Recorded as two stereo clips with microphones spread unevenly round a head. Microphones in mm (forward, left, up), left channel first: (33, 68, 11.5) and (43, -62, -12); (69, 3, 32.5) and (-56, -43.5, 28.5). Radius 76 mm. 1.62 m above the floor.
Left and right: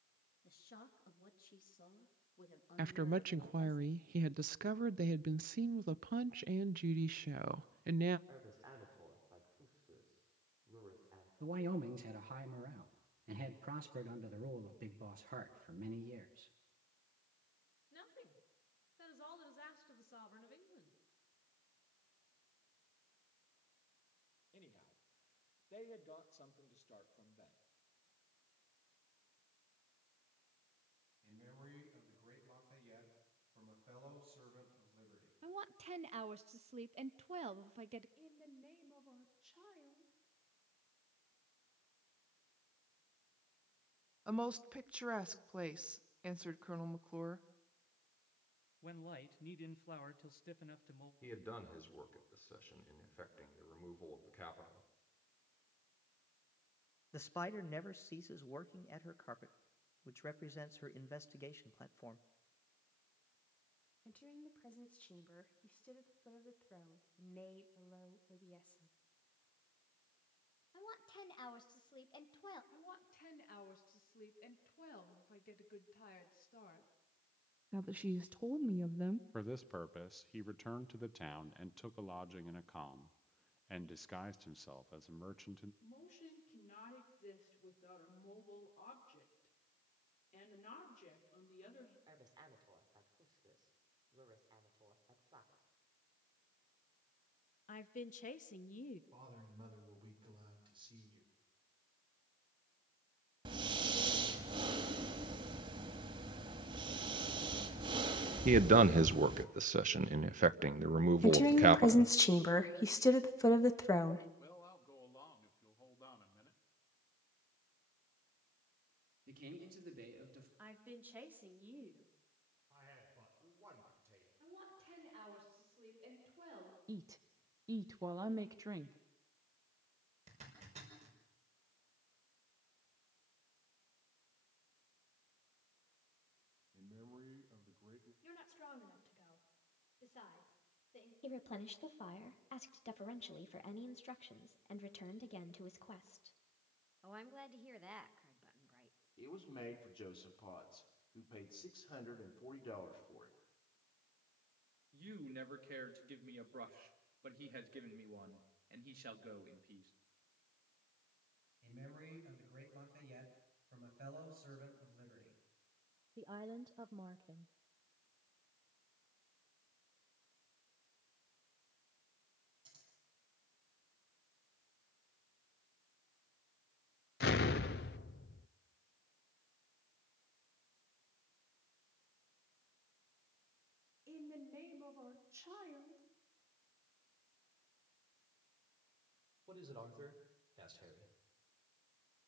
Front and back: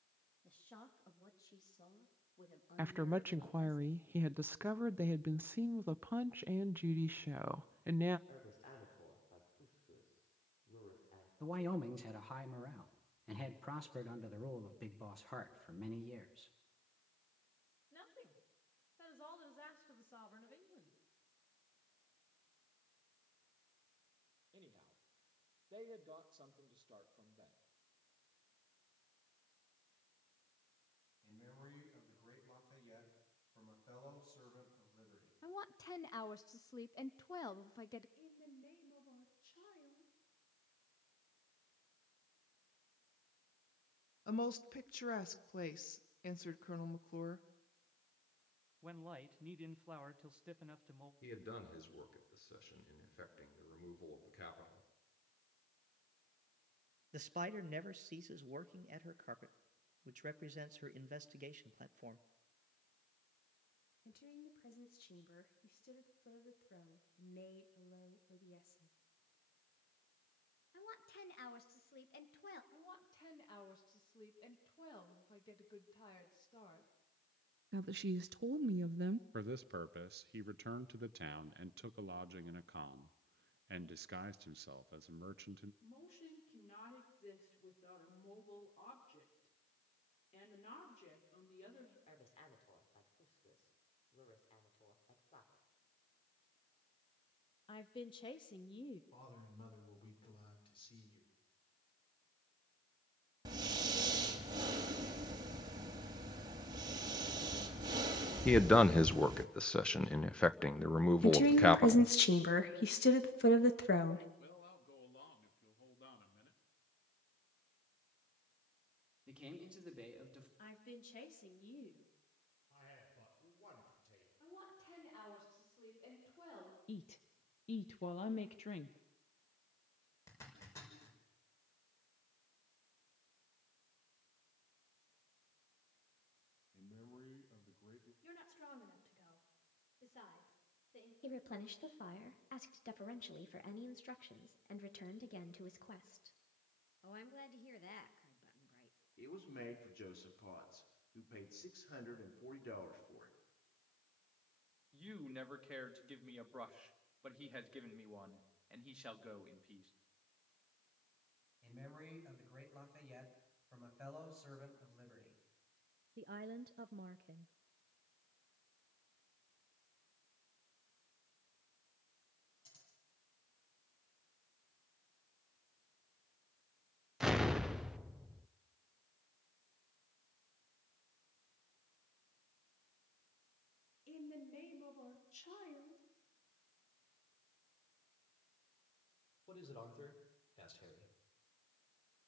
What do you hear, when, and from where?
0.4 s a woman speaking: 100° left, 3 m; by 3.8 s 45° left, 2.5 m
2.8 s a woman speaking: 85° right, 0.5 m
8.3 s a woman speaking: 20° right, 5 m
11.4 s a man speaking: 70° right, 1.6 m
17.9 s a woman speaking: 95° left, 3 m
24.5 s a man speaking: 140° left, 1.8 m
31.2 s a man speaking: 40° right, 9.5 m
35.4 s a woman speaking: 45° right, 0.7 m
38.2 s a woman speaking: 5° left, 2 m
44.3 s a woman speaking: straight ahead, 1.2 m
48.8 s a man speaking: 115° left, 1.3 m
51.2 s a man speaking: 20° left, 4 m
57.1 s a man speaking: 160° left, 0.9 m
64.0 s a woman speaking: 15° left, 2 m
70.7 s a woman speaking: 40° left, 2 m
72.7 s a woman speaking: 80° left, 3 m
77.7 s a woman speaking: 170° right, 0.5 m
79.3 s a man speaking: straight behind, 0.7 m
85.8 s a woman speaking: 70° left, 4.5 m
92.1 s a woman speaking: 25° right, 5 m
97.7 s a woman speaking: 80° left, 1.1 m
99.1 s a man speaking: 30° right, 6.5 m
103.5 s breathing: 125° right, 1.6 m
108.5 s a man speaking: 60° right, 1.0 m
111.2 s a woman speaking: 30° left, 2 m
114.4 s a man speaking: 30° left, 2.5 m
119.3 s a man speaking: 75° right, 3.5 m
120.6 s a woman speaking: 5° right, 3 m
122.7 s a man speaking: 15° right, 6 m
124.4 s a woman speaking: 40° right, 7 m
126.9 s a woman speaking: 20° right, 0.9 m
130.3 s a zipper: 50° right, 6 m
136.7 s a man speaking: 30° right, 2.0 m
138.2 s a woman speaking: 65° left, 5 m
141.2 s a woman speaking: 55° left, 2 m
147.0 s a woman speaking: 5° right, 2 m
149.2 s a man speaking: 45° left, 4.5 m
154.9 s a man speaking: 75° right, 2.5 m
161.6 s a man speaking: 70° right, 7.5 m
166.2 s a woman speaking: 155° right, 0.5 m
172.7 s scissors: 30° right, 9.5 m
177.2 s an explosion: 115° left, 0.7 m
184.1 s a woman speaking: 15° right, 4.5 m
189.5 s a man speaking: 30° right, 5 m